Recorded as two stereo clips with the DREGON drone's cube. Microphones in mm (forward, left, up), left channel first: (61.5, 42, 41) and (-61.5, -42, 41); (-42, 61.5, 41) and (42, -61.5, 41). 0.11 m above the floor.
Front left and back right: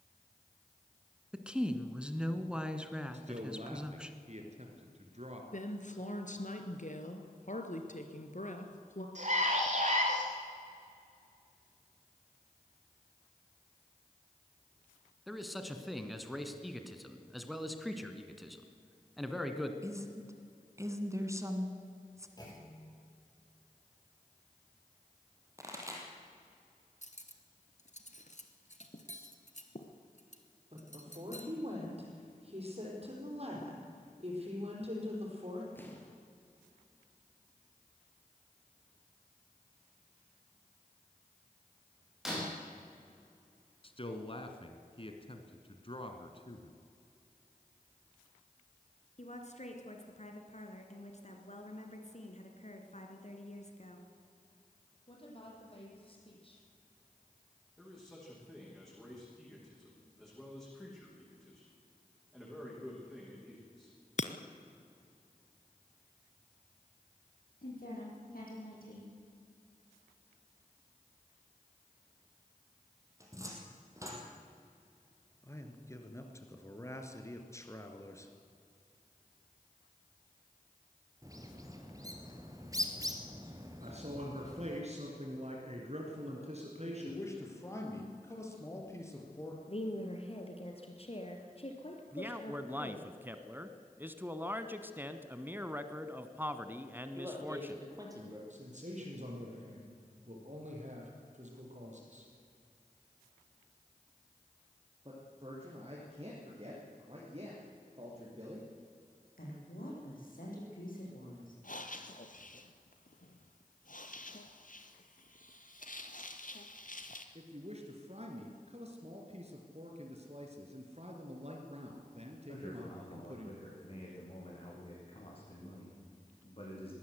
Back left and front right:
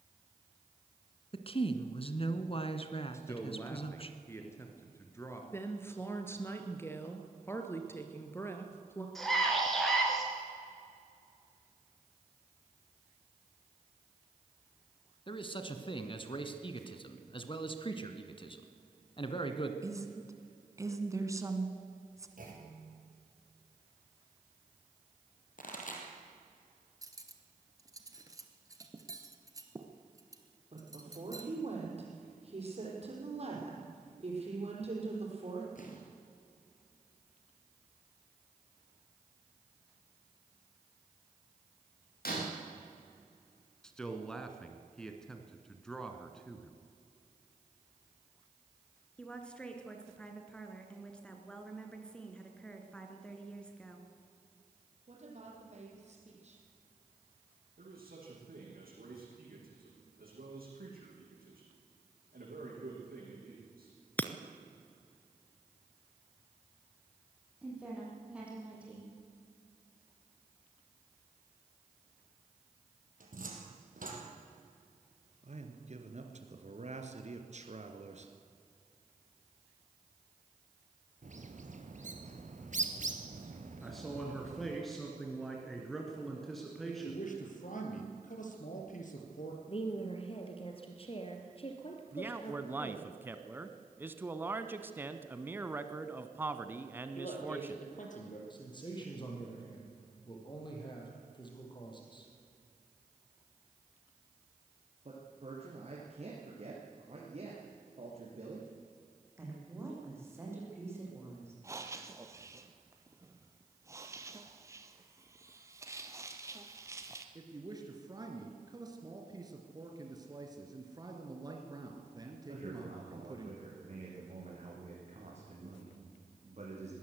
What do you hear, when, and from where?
1.3 s a woman speaking: 135° left, 1.5 m
3.1 s a man speaking: 165° right, 2.5 m
5.5 s a woman speaking: 50° left, 2.5 m
9.2 s a scream: 150° right, 2 m
15.3 s a man speaking: 125° left, 1.7 m
19.8 s a woman speaking: 100° right, 1.9 m
22.4 s a clunk: 30° right, 7.5 m
25.6 s a pop: 145° left, 3.5 m
27.0 s cutlery clinking: 10° left, 1.7 m
30.7 s a woman speaking: 100° right, 6 m
35.8 s an explosion: 110° left, 3.5 m
42.2 s breaking glass: 125° left, 9.5 m
43.8 s a man speaking: 40° left, 1.8 m
49.2 s a woman speaking: 45° left, 2.5 m
55.1 s a woman speaking: 15° right, 5.5 m
57.8 s a man speaking: 55° right, 9 m
64.2 s breaking glass: 45° left, 1.1 m
67.6 s a woman speaking: 25° left, 6.5 m
73.2 s a cupboard door: 75° right, 4 m
75.4 s a man speaking: 30° right, 2.5 m
81.2 s a bird: 80° right, 1.9 m
83.8 s a man speaking: 145° right, 2.5 m
86.8 s a man speaking: 105° left, 4 m
89.7 s a woman speaking: 80° left, 2.5 m
92.1 s a man speaking: 100° right, 1.1 m
97.2 s a man speaking: 150° left, 4.5 m
98.5 s a man speaking: straight behind, 5.5 m
105.0 s a man speaking: 95° right, 4 m
109.4 s a woman speaking: 20° left, 7 m
111.6 s breathing: 15° left, 1.5 m
117.3 s a man speaking: 115° right, 2.5 m
122.5 s a man speaking: 15° right, 7 m